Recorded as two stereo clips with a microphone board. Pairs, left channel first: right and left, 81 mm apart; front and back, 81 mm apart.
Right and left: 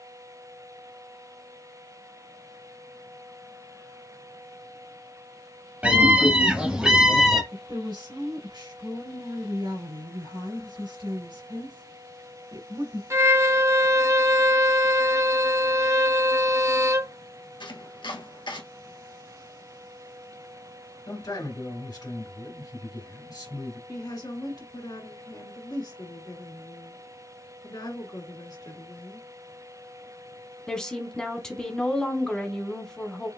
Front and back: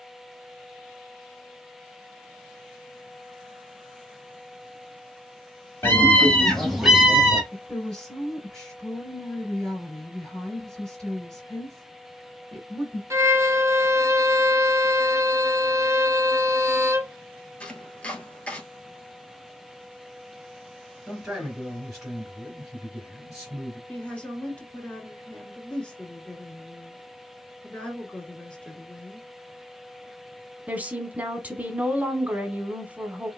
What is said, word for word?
If there was some extraordinary reality behind his mysterious face, it would be... Some time ago, Mister Inglewood, he began, smoothly. He has only to put out a hand, the least little bit in the air, and I will go the rest of the way. There seemed now to be no longer any room for hope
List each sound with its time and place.
5.8 s a scream: 35° left, 1.6 m; by 7.4 s 165° left, 1.5 m
7.5 s a woman speaking: 85° left, 3.5 m
13.1 s a violin: 135° left, 0.6 m
17.6 s chopping: 75° right, 1.2 m
21.1 s a man speaking: 95° right, 2 m
23.9 s a woman speaking: 75° right, 1.9 m
30.7 s a woman speaking: 150° right, 1.1 m